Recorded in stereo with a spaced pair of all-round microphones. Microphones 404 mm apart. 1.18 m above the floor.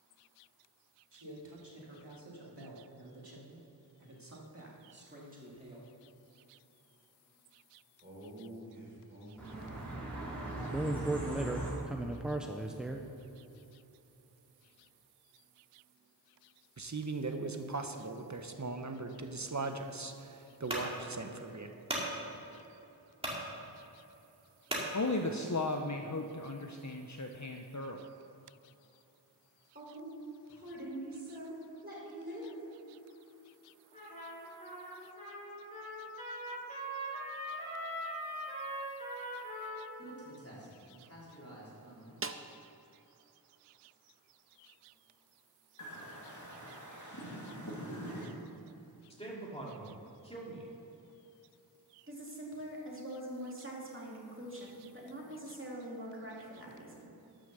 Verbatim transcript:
She had touched in her passage a bell near the chimney, and had sunk back straight to the pail. Oh, if only. No important letter come in a parcel, is there? Perceiving that it was impossible with their small number to dislodge us, the watch sent for it. Only the Slav may hope to understand Chopin thoroughly. Oh, pardon me, sir. Let me live. Mental test. Cast your eyes upon me. Stand upon me. Kill me. It is a simpler as well as more satisfying conclusion, but not necessarily more correct for that reason.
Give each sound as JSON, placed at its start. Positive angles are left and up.
{"t": 1.1, "sound": "a man speaking", "side_deg": -90, "distance_m": 3.0}
{"t": 8.0, "sound": "a man speaking", "side_deg": -25, "distance_m": 4.0}
{"t": 9.4, "sound": "a bird", "side_deg": 5, "distance_m": 4.0}
{"t": 10.7, "sound": "a man speaking", "side_deg": 0, "distance_m": 0.6}
{"t": 16.8, "sound": "a man speaking", "side_deg": -45, "distance_m": 0.7}
{"t": 20.7, "sound": "a clunk", "side_deg": -15, "distance_m": 2.0}
{"t": 24.9, "sound": "a woman speaking", "side_deg": 45, "distance_m": 0.5}
{"t": 29.8, "sound": "a woman speaking", "side_deg": -25, "distance_m": 4.5}
{"t": 33.9, "sound": "a trumpet", "side_deg": 20, "distance_m": 4.0}
{"t": 40.0, "sound": "a man speaking", "side_deg": 35, "distance_m": 3.5}
{"t": 42.2, "sound": "a snare drum", "side_deg": -35, "distance_m": 0.5}
{"t": 45.8, "sound": "a bird", "side_deg": 45, "distance_m": 2.0}
{"t": 49.1, "sound": "a man speaking", "side_deg": 15, "distance_m": 2.5}
{"t": 52.1, "sound": "a woman speaking", "side_deg": -30, "distance_m": 2.0}